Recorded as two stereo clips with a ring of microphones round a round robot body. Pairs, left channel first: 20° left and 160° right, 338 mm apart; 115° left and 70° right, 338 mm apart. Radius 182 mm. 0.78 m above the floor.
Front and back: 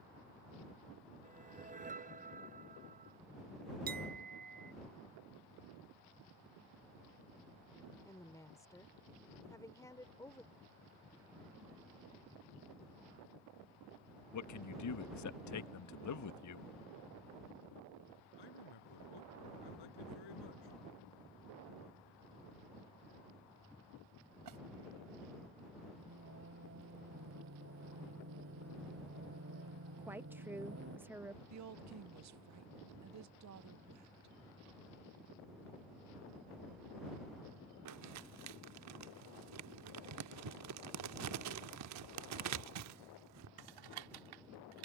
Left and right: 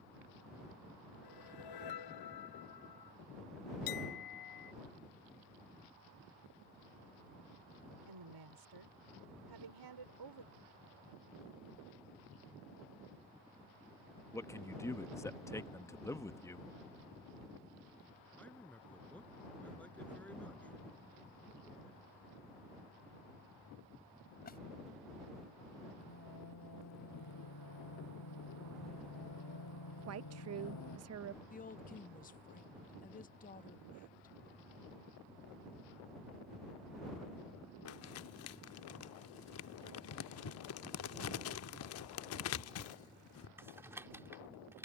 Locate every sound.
1.2 s a whoosh: 135° left
3.9 s a clink: 140° left
8.1 s a woman speaking: 60° right
14.3 s a man speaking: 30° left
18.4 s a man speaking: 25° left
24.4 s a splash: 175° left
26.0 s singing: 150° left
30.0 s a woman speaking: 75° right
31.5 s a woman speaking: 175° left
37.9 s crumpling: 160° left
43.6 s typing on a keyboard: 150° right